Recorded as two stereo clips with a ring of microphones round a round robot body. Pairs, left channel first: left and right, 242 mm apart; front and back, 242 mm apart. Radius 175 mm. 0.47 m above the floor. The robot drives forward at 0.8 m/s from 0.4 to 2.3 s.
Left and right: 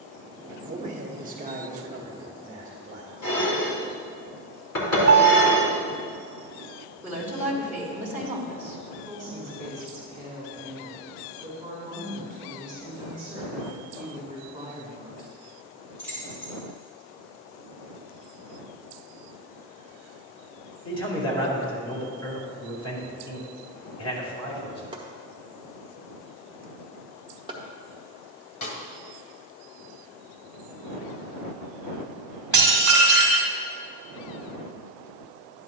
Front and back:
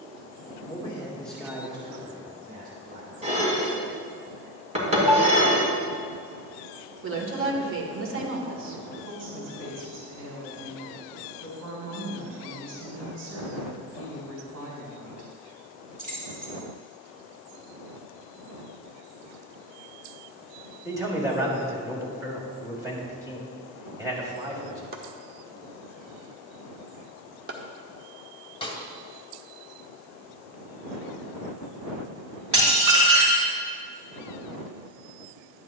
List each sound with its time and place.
0.7 s a man speaking: 55° right, 1.4 m; by 4.2 s 140° right, 1.5 m
3.2 s dishes clattering: 115° left, 3 m
5.0 s a ringtone: 110° right, 0.9 m
7.0 s a woman speaking: 170° right, 1.4 m
9.1 s a woman speaking: straight behind, 3.5 m
16.0 s keys jangling: 125° left, 3.5 m
20.9 s a man speaking: 105° left, 3 m
24.9 s chopping: 155° right, 0.8 m
28.6 s a snare drum: 70° left, 1.9 m
32.5 s dishes clattering: 140° right, 1.6 m